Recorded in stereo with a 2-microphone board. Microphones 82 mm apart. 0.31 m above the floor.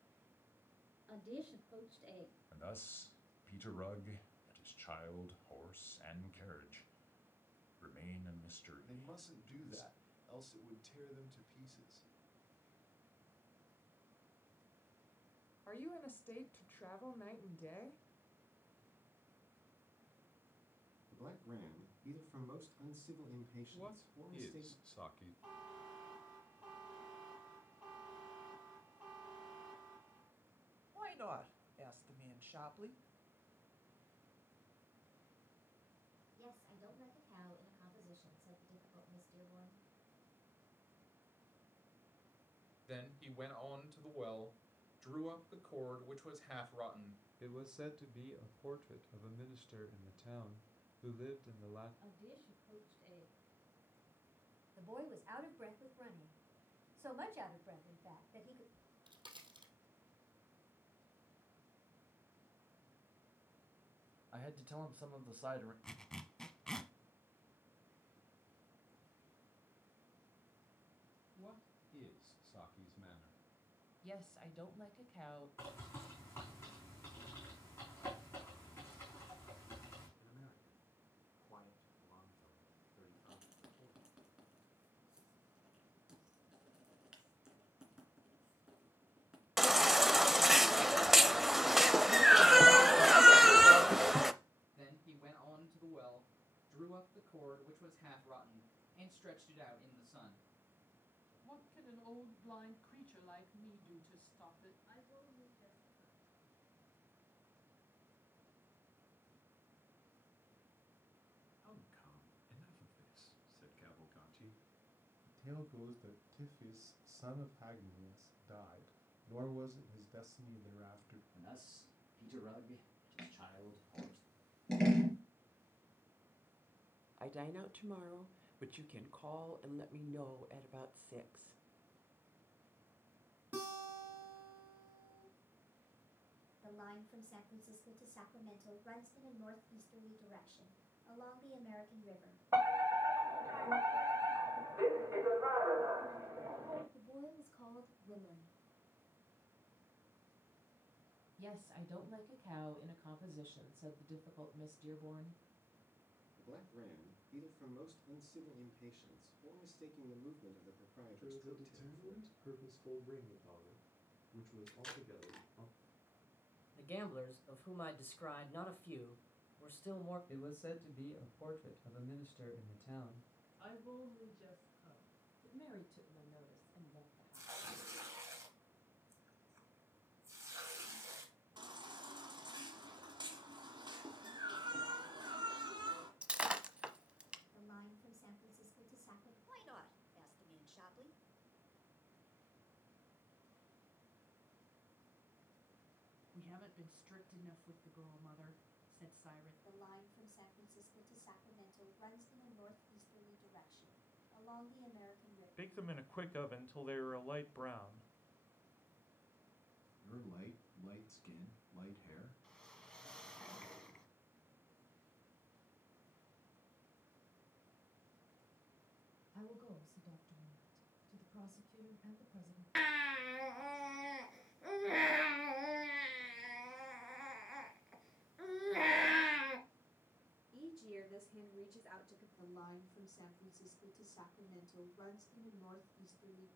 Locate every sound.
1.1 s a woman speaking: 15° right (ahead or behind), 4 m
2.5 s a man speaking: 30° left (ahead or behind), 1.3 m
8.8 s a man speaking: centre (ahead or behind), 1.7 m
15.7 s a woman speaking: 25° left (ahead or behind), 0.9 m
21.1 s a man speaking: 30° right (ahead or behind), 2.5 m
23.7 s a man speaking: 10° left (ahead or behind), 0.9 m
25.4 s a buzzer: 15° right (ahead or behind), 3.5 m
30.9 s a woman speaking: 25° right (ahead or behind), 1.1 m
36.4 s a woman speaking: 30° right (ahead or behind), 3.5 m
42.9 s a man speaking: 5° right (ahead or behind), 1.5 m
47.4 s a man speaking: 10° right (ahead or behind), 1.0 m
52.0 s a woman speaking: 20° right (ahead or behind), 4.5 m
54.8 s a woman speaking: 30° right (ahead or behind), 1.8 m
58.7 s a crack: 75° right (ahead or behind), 2.0 m
64.3 s a man speaking: 20° right (ahead or behind), 1.3 m
65.8 s a zipper: 10° left (ahead or behind), 0.5 m
71.4 s a man speaking: 15° left (ahead or behind), 1.4 m
74.0 s a woman speaking: 5° left (ahead or behind), 1.2 m
75.6 s a bird: 30° left (ahead or behind), 5 m
80.2 s a man speaking: 45° left (ahead or behind), 3 m
83.2 s writing: 10° right (ahead or behind), 2.5 m
89.6 s a baby crying: 5° right (ahead or behind), 0.5 m
94.8 s a man speaking: 5° right (ahead or behind), 3 m
101.4 s a woman speaking: 15° left (ahead or behind), 2.5 m
104.9 s a woman speaking: 30° left (ahead or behind), 5 m
111.6 s a man speaking: 5° left (ahead or behind), 3.5 m
115.3 s a man speaking: 40° right (ahead or behind), 1.3 m
121.3 s a man speaking: 25° right (ahead or behind), 2.5 m
123.2 s scissors: 10° left (ahead or behind), 3.5 m
127.2 s a woman speaking: 20° right (ahead or behind), 0.9 m
133.5 s a guitar: 20° right (ahead or behind), 3.5 m
136.6 s a woman speaking: 15° left (ahead or behind), 4.5 m
142.5 s a fire alarm: 35° right (ahead or behind), 2.5 m
146.9 s a woman speaking: 30° left (ahead or behind), 3.5 m
151.4 s a woman speaking: 30° right (ahead or behind), 1.8 m
156.4 s a man speaking: 5° right (ahead or behind), 4.5 m
161.2 s a man speaking: 10° left (ahead or behind), 4 m
164.7 s tape being pulled: 10° left (ahead or behind), 2 m
166.8 s a man speaking: 25° left (ahead or behind), 1.4 m
170.3 s a man speaking: 25° left (ahead or behind), 1.5 m
173.6 s a woman speaking: 5° right (ahead or behind), 3 m
175.4 s a woman speaking: 35° left (ahead or behind), 2 m
177.3 s tearing paper: 35° right (ahead or behind), 1.7 m
181.6 s a baby crying: 70° right (ahead or behind), 1.8 m
186.2 s breaking glass: 15° right (ahead or behind), 0.8 m
187.5 s a woman speaking: 45° left (ahead or behind), 3 m
189.5 s a woman speaking: 5° right (ahead or behind), 1.3 m
196.3 s a woman speaking: 15° right (ahead or behind), 2 m
199.6 s a woman speaking: 55° left (ahead or behind), 2.5 m
205.6 s a man speaking: 20° left (ahead or behind), 0.9 m
210.0 s a man speaking: 35° left (ahead or behind), 3 m
212.4 s a whoosh: 10° left (ahead or behind), 1.6 m
219.3 s a woman speaking: 5° left (ahead or behind), 5 m
222.8 s a baby crying: centre (ahead or behind), 1.4 m
230.5 s a woman speaking: 10° right (ahead or behind), 4.5 m
232.4 s a woman speaking: 50° left (ahead or behind), 3 m